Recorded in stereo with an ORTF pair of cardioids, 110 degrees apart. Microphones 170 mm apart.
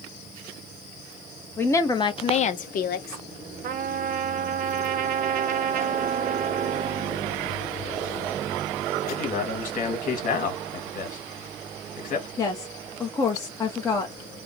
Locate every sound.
1.6 s a woman speaking: 10° left, 1.1 m; by 3.2 s 75° left, 1.1 m
3.6 s a trumpet: 55° right, 0.7 m
9.0 s a man speaking: 50° left, 2.5 m
12.4 s a woman speaking: 20° left, 1.2 m